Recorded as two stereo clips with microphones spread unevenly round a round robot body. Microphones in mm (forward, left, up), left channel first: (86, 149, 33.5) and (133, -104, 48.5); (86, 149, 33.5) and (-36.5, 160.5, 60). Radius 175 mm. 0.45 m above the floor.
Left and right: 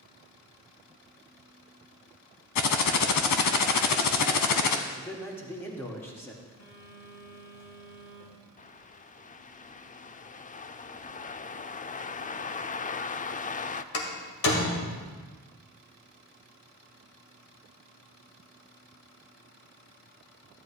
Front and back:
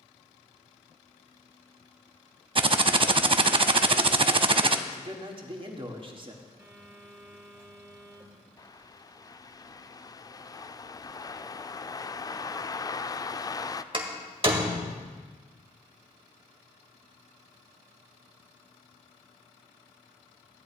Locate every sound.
2.5 s typing on a keyboard: 140° left, 0.5 m
4.9 s a man speaking: 165° left, 1.4 m
6.6 s a phone buzzing: 105° left, 4 m
8.6 s a bird: 45° left, 0.5 m
13.9 s a door slam: 125° left, 1.8 m